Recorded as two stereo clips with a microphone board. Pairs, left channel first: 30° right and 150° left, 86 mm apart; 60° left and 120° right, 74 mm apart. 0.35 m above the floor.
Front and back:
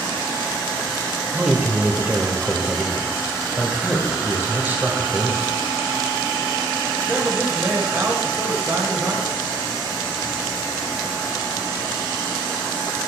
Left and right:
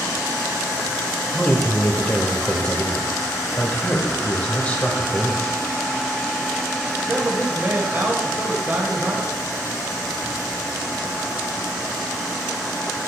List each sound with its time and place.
1.3 s a man speaking: 105° left, 1.1 m
7.1 s a man speaking: 170° right, 1.6 m